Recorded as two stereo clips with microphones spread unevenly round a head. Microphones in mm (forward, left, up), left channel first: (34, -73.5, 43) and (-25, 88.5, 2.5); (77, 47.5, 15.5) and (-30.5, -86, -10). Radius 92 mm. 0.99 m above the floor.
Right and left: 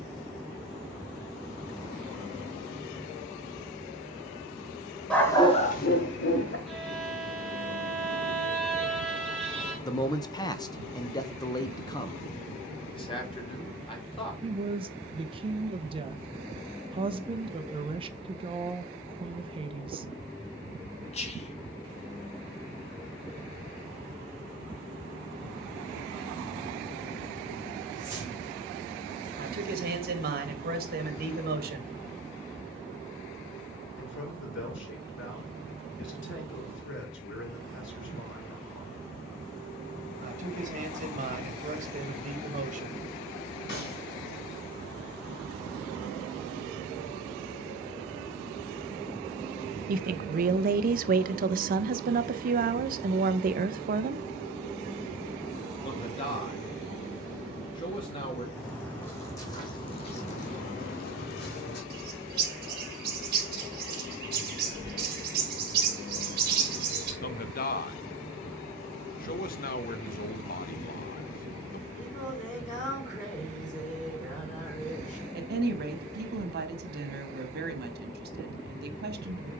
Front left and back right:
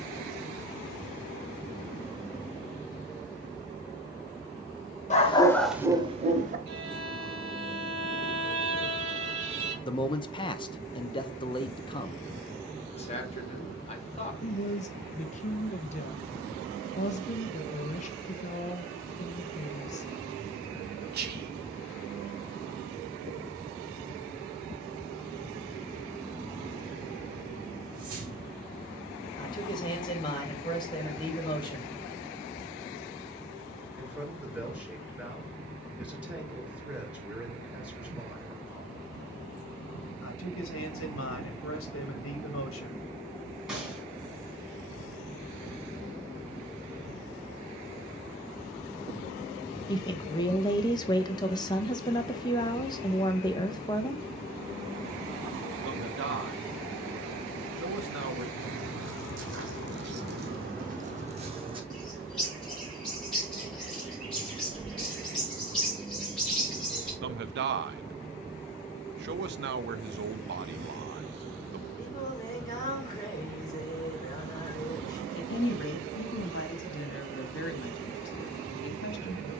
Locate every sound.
5.1 s a dog barking: 10° left, 1.3 m; by 6.6 s 85° right, 1.8 m
6.7 s a violin: 155° right, 2.5 m
9.8 s a man speaking: straight ahead, 0.6 m
12.9 s a man speaking: 5° right, 2.5 m
14.4 s a woman speaking: 95° left, 0.8 m
21.1 s whispering: 130° right, 1.5 m
27.9 s a whoosh: 175° right, 3 m
29.4 s a man speaking: 120° left, 1.9 m
34.0 s a man speaking: 45° right, 4.5 m
40.2 s a man speaking: 70° left, 1.3 m
43.7 s a gunshot: 40° right, 3.5 m
49.9 s a woman speaking: 120° left, 0.7 m
55.8 s a man speaking: 135° right, 1.2 m
58.5 s footsteps: 150° right, 2.5 m; by 61.8 s 65° right, 2.5 m
61.9 s a bird: 140° left, 2.5 m
67.2 s a man speaking: 115° right, 0.7 m
72.0 s singing: 20° right, 4 m
75.3 s a woman speaking: 85° left, 1.4 m